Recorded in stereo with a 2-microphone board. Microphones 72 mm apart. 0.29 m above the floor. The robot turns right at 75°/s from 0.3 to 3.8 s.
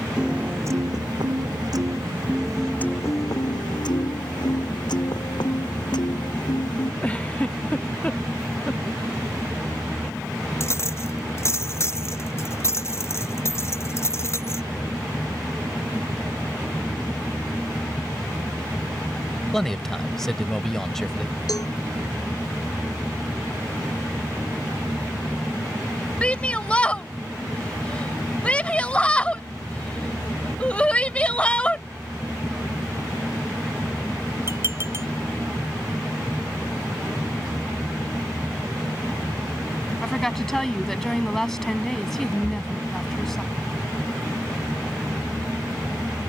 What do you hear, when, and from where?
0.2 s a piano: 165° right; by 6.9 s 95° left
7.0 s a giggle: 15° left (ahead or behind)
10.6 s a clink: 35° left (ahead or behind)
19.5 s a man speaking: 5° left (ahead or behind)
21.5 s a cowbell: 60° left (ahead or behind)
26.2 s a shout: 20° left (ahead or behind)
34.5 s dishes clattering: 35° right (ahead or behind)
40.0 s a woman speaking: 5° left (ahead or behind)
42.4 s a splash: 10° right (ahead or behind)